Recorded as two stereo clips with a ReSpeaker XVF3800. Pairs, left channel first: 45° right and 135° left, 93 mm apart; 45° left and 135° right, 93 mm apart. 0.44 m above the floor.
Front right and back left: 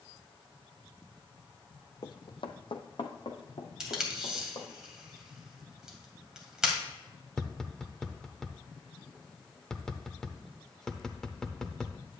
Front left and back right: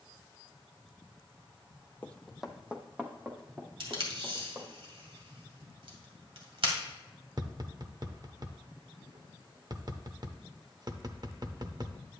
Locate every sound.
2.0 s running footsteps: 20° right, 0.6 m; by 4.7 s 75° right, 3 m
3.8 s tape being pulled: 140° right, 2.0 m
7.4 s tapping: 125° right, 0.7 m